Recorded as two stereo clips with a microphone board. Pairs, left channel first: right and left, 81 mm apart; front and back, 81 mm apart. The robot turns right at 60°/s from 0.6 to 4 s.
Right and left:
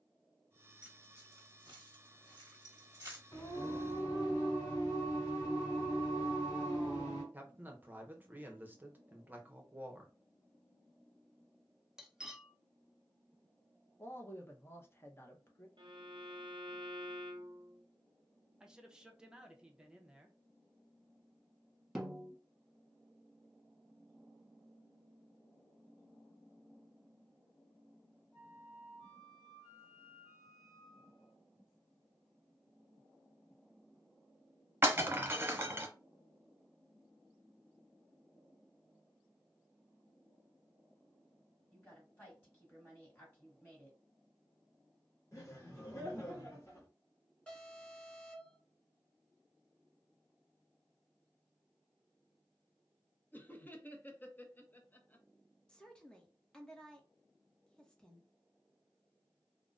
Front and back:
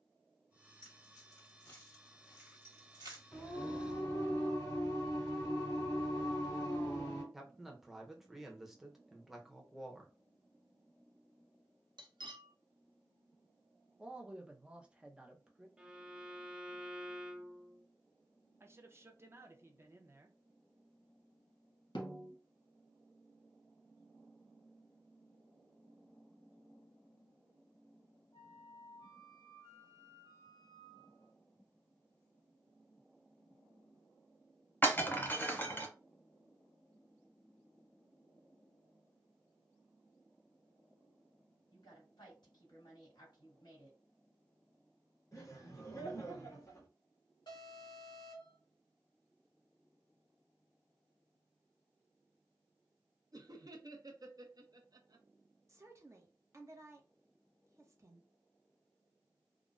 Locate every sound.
0.8 s keys jangling: 10° left, 1.3 m; by 3.2 s 155° left, 1.3 m
3.3 s singing: 85° right, 2.5 m; by 7.2 s 45° right, 2.5 m
7.3 s a man speaking: 100° left, 0.7 m
12.0 s cutlery clinking: 170° left, 0.5 m
14.0 s a man speaking: 115° right, 0.6 m
15.8 s a violin: 105° left, 0.6 m
18.6 s a man speaking: 165° left, 0.6 m
21.9 s a snare drum: 5° left, 1.1 m
28.3 s a flute: 25° right, 2 m
34.8 s breaking glass: 45° left, 0.9 m
41.7 s a woman speaking: 25° right, 2.0 m
45.3 s laughter: 40° right, 1.4 m
47.5 s an alarm: 15° right, 2 m
53.3 s laughter: 150° right, 0.7 m
55.7 s a woman speaking: 165° right, 0.7 m